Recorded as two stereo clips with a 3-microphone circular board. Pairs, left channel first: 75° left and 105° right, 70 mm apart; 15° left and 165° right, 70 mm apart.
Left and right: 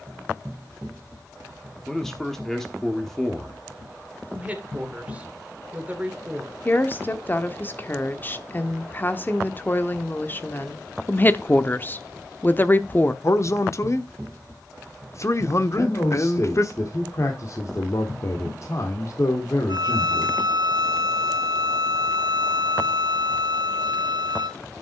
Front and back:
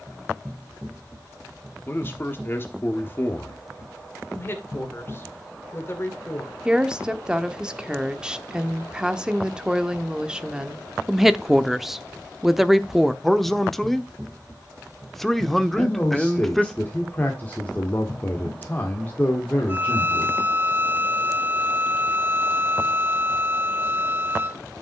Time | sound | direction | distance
1.9 | a man speaking | 5° right | 1.3 m
4.3 | a woman speaking | 35° right | 1.9 m
6.7 | a woman speaking | 120° left | 1.0 m
11.1 | a woman speaking | 110° left | 0.7 m
13.2 | a man speaking | 100° left | 0.9 m
15.8 | a man speaking | 70° left | 1.5 m
19.7 | a violin | 110° right | 1.5 m